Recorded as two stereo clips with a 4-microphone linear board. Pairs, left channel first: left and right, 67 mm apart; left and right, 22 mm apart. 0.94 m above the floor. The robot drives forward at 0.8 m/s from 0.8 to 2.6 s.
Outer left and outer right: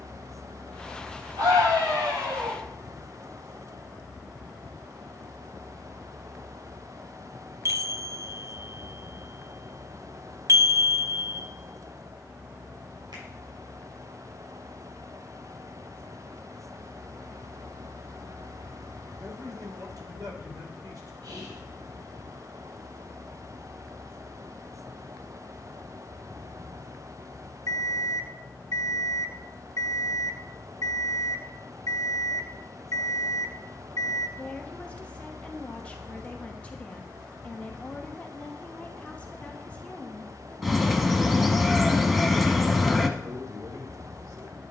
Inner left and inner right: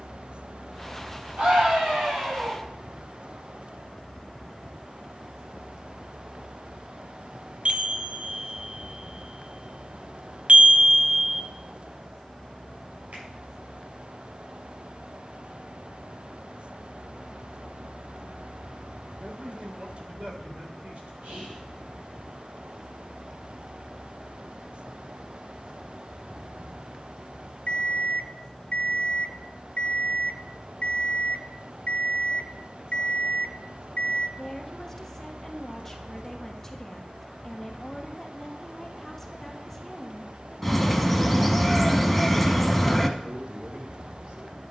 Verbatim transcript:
Everything got to be left in the east. There he was to sit and watch where they went to dance, and in order that nothing might pass without his hearing,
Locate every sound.
1.4 s a scream: 70° right (ahead or behind), 6.5 m; by 2.6 s 60° right (ahead or behind), 6.5 m
7.7 s a chime: 50° right (ahead or behind), 0.9 m
13.1 s a finger snap: 80° right, 7.5 m
19.2 s a man speaking: 60° right (ahead or behind), 4 m
21.2 s whispering: 70° right (ahead or behind), 7 m
27.7 s an alarm clock: 60° left (ahead or behind), 1.0 m
34.4 s a woman speaking: 20° left (ahead or behind), 1.4 m
40.6 s a bird: 5° right (ahead or behind), 1.3 m
43.2 s a man speaking: 55° right (ahead or behind), 3.5 m